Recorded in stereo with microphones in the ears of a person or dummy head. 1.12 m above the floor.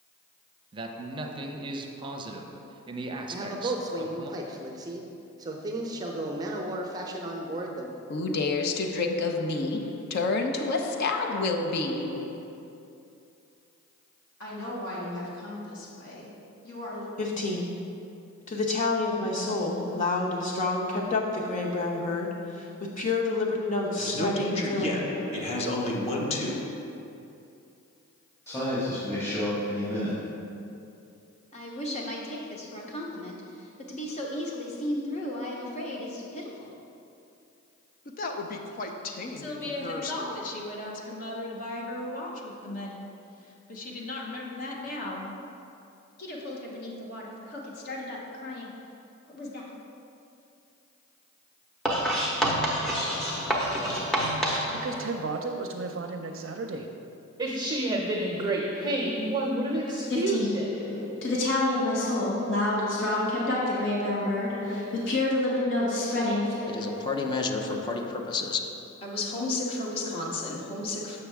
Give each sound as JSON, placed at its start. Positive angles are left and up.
{"t": 0.7, "sound": "a man speaking", "side_deg": -30, "distance_m": 0.6}
{"t": 3.3, "sound": "a man speaking", "side_deg": -25, "distance_m": 0.5}
{"t": 8.1, "sound": "a woman speaking", "side_deg": 60, "distance_m": 0.8}
{"t": 14.4, "sound": "a woman speaking", "side_deg": 65, "distance_m": 2.5}
{"t": 17.2, "sound": "a woman speaking", "side_deg": 40, "distance_m": 0.8}
{"t": 24.0, "sound": "a man speaking", "side_deg": 30, "distance_m": 1.2}
{"t": 28.5, "sound": "a man speaking", "side_deg": 15, "distance_m": 1.7}
{"t": 31.5, "sound": "a woman speaking", "side_deg": 30, "distance_m": 0.9}
{"t": 38.0, "sound": "a woman speaking", "side_deg": 45, "distance_m": 0.5}
{"t": 39.4, "sound": "a woman speaking", "side_deg": 45, "distance_m": 1.1}
{"t": 46.2, "sound": "a woman speaking", "side_deg": 50, "distance_m": 1.4}
{"t": 51.9, "sound": "writing", "side_deg": 0, "distance_m": 0.8}
{"t": 54.7, "sound": "a man speaking", "side_deg": -70, "distance_m": 0.5}
{"t": 57.4, "sound": "a woman speaking", "side_deg": -25, "distance_m": 0.7}
{"t": 60.1, "sound": "a woman speaking", "side_deg": 60, "distance_m": 1.2}
{"t": 66.7, "sound": "a man speaking", "side_deg": 20, "distance_m": 0.6}
{"t": 69.0, "sound": "a woman speaking", "side_deg": 35, "distance_m": 1.3}